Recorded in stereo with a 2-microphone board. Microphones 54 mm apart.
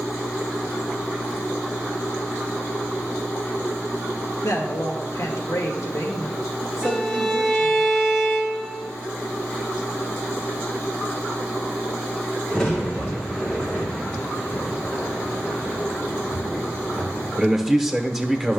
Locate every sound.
4.4 s a woman speaking: 85° left, 1.7 m
6.8 s a violin: 10° left (ahead or behind), 0.9 m
12.5 s a crack: 15° left (ahead or behind), 3.5 m
17.4 s a man speaking: 5° right (ahead or behind), 1.0 m